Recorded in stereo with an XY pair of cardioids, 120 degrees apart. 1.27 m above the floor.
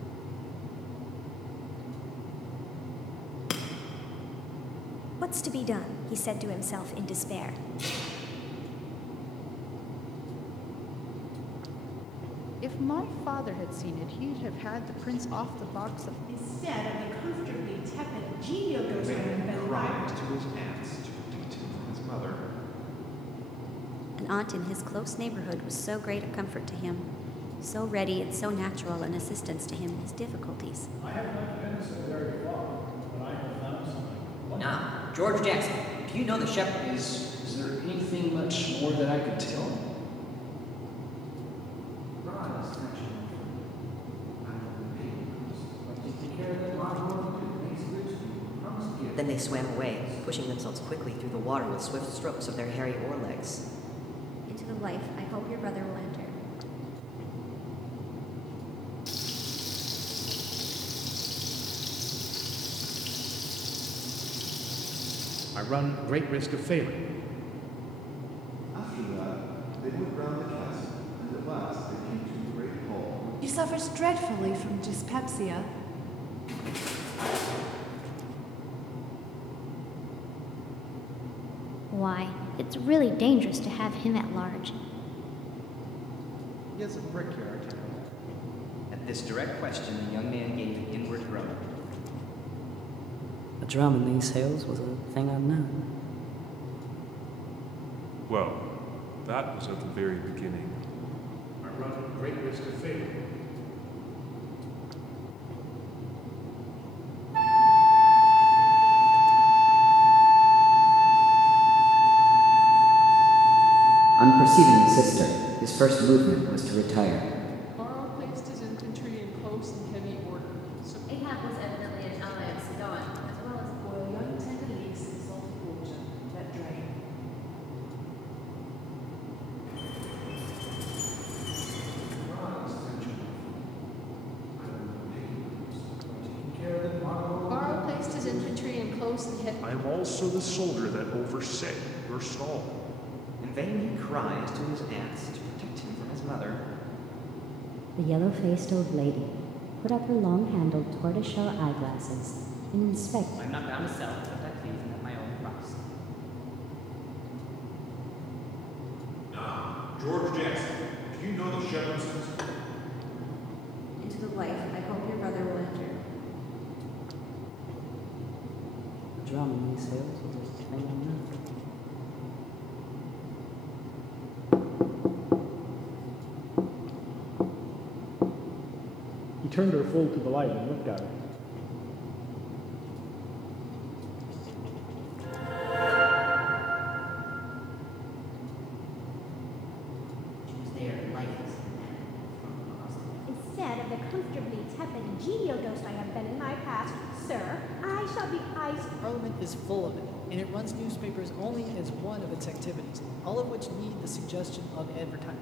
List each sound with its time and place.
3.5 s breaking glass: 60° left, 1.1 m
5.2 s a woman speaking: 35° left, 0.6 m
7.8 s tape being pulled: 20° left, 5 m
12.6 s a woman speaking: 40° left, 0.5 m
16.3 s a woman speaking: 30° right, 2 m
18.9 s a man speaking: 5° right, 2.5 m
24.2 s a woman speaking: 10° left, 0.6 m
31.0 s a man speaking: 25° left, 3.5 m
34.6 s a man speaking: 10° left, 2 m
36.8 s a man speaking: 15° left, 3 m
42.2 s a man speaking: 40° right, 3 m
49.2 s a man speaking: straight ahead, 1.3 m
54.5 s a woman speaking: 35° right, 1.6 m
59.1 s frying: 15° left, 1.7 m
65.5 s a man speaking: 45° right, 0.9 m
68.7 s a man speaking: 50° right, 1.7 m
73.4 s a woman speaking: 50° right, 1.0 m
76.5 s a splash: 15° left, 1.7 m
81.9 s a woman speaking: 40° left, 0.6 m
86.8 s a man speaking: 25° right, 1.7 m
88.9 s a man speaking: 60° left, 1.6 m
93.6 s a man speaking: 50° right, 0.7 m
98.3 s a man speaking: 65° right, 0.8 m
101.6 s a man speaking: 10° right, 5.5 m
107.3 s a flute: 70° right, 2 m
114.2 s a man speaking: 55° right, 1.0 m
117.8 s a woman speaking: 5° left, 1.5 m
121.1 s a woman speaking: 60° left, 1.6 m
123.8 s a woman speaking: 10° left, 1.6 m
129.7 s a squeak: 65° left, 1.8 m
132.3 s a man speaking: 10° left, 5.5 m
137.5 s a woman speaking: 5° left, 2.0 m
139.6 s a man speaking: 5° right, 1.4 m
143.4 s a man speaking: 30° right, 1.3 m
148.0 s a woman speaking: 55° right, 0.6 m
153.4 s a man speaking: 10° right, 1.1 m
159.3 s a man speaking: 10° left, 4.5 m
162.4 s tapping: 15° left, 1.6 m
164.0 s a woman speaking: 45° left, 1.9 m
169.2 s a man speaking: 50° left, 0.7 m
174.5 s knocking: 15° left, 0.5 m
179.4 s a man speaking: 5° right, 0.7 m
185.2 s a whoosh: 5° right, 3.5 m
190.5 s a man speaking: 10° left, 3.5 m
193.3 s a woman speaking: 30° left, 0.7 m
199.0 s a man speaking: 35° left, 0.9 m